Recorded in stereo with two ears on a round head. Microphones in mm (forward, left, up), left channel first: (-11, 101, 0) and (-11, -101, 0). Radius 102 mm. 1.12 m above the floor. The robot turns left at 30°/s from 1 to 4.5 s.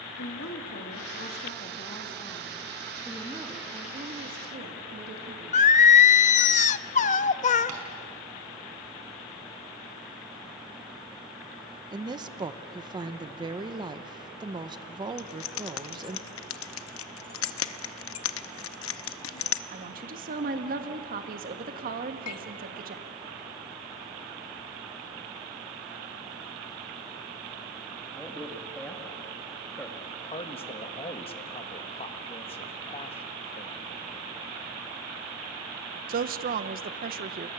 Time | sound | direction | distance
0.2 | a woman speaking | 55° left | 2 m
5.5 | singing | 35° left (ahead or behind) | 0.5 m
7.7 | tapping | 85° right | 5.5 m
11.9 | a woman speaking | 20° right (ahead or behind) | 0.9 m
15.2 | keys jangling | 65° left (ahead or behind) | 0.9 m
19.7 | a woman speaking | 45° right (ahead or behind) | 1.8 m
22.3 | cutlery clinking | 85° left | 1.5 m
28.1 | a man speaking | 10° left (ahead or behind) | 1.5 m
30.1 | a man speaking | 25° left (ahead or behind) | 1.6 m
36.1 | a woman speaking | 45° right (ahead or behind) | 0.8 m